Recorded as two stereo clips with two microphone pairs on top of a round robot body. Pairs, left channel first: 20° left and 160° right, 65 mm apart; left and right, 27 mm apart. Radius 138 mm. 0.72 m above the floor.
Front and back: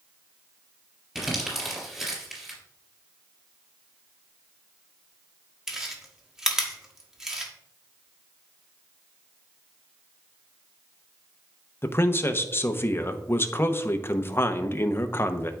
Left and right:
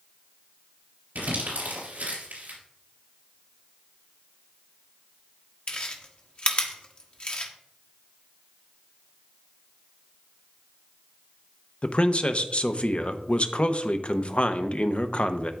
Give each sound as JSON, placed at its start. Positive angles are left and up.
{"t": 1.1, "sound": "crumpling", "azimuth_deg": -80, "distance_m": 3.0}
{"t": 5.7, "sound": "chewing", "azimuth_deg": 125, "distance_m": 1.5}
{"t": 11.8, "sound": "a man speaking", "azimuth_deg": 75, "distance_m": 0.8}